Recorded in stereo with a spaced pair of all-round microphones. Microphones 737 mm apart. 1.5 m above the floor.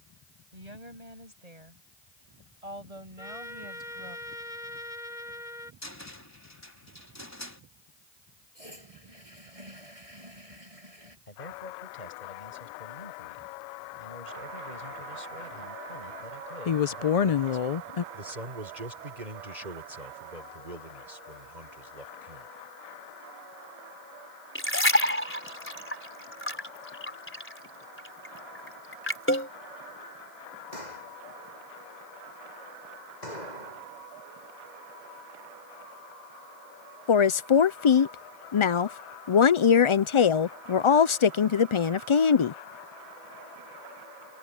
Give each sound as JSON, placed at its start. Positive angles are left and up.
{"t": 0.5, "sound": "a woman speaking", "side_deg": -65}
{"t": 3.2, "sound": "a trumpet", "side_deg": 70}
{"t": 5.8, "sound": "a cupboard door", "side_deg": 20}
{"t": 8.6, "sound": "a toilet flushing", "side_deg": -50}
{"t": 11.3, "sound": "a man speaking", "side_deg": 85}
{"t": 16.6, "sound": "a woman speaking", "side_deg": 55}
{"t": 18.1, "sound": "a man speaking", "side_deg": -75}
{"t": 24.6, "sound": "a splash", "side_deg": 15}
{"t": 30.7, "sound": "a gunshot", "side_deg": 70}
{"t": 37.1, "sound": "a woman speaking", "side_deg": 45}